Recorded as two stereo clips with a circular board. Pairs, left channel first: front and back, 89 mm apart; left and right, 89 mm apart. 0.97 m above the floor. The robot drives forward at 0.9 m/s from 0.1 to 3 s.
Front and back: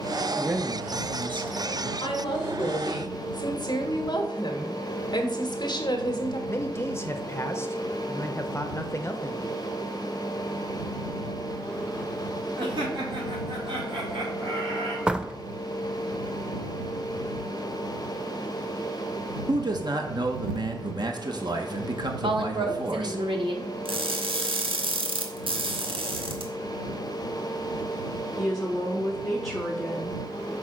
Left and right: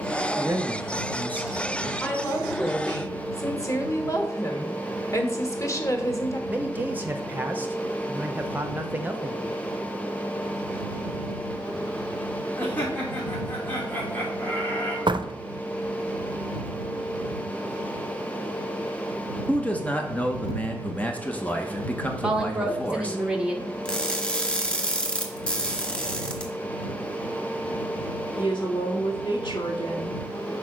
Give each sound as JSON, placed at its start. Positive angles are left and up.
{"t": 0.4, "sound": "a man speaking", "azimuth_deg": -120, "distance_m": 0.7}
{"t": 2.0, "sound": "a woman speaking", "azimuth_deg": 20, "distance_m": 2.0}
{"t": 6.5, "sound": "a man speaking", "azimuth_deg": -35, "distance_m": 0.6}
{"t": 12.6, "sound": "laughter", "azimuth_deg": 155, "distance_m": 3.5}
{"t": 15.1, "sound": "a door slam", "azimuth_deg": -100, "distance_m": 0.5}
{"t": 19.5, "sound": "a man speaking", "azimuth_deg": 160, "distance_m": 0.9}
{"t": 22.2, "sound": "a woman speaking", "azimuth_deg": -170, "distance_m": 1.5}
{"t": 23.9, "sound": "crushing", "azimuth_deg": 170, "distance_m": 1.1}
{"t": 28.4, "sound": "a woman speaking", "azimuth_deg": 90, "distance_m": 1.6}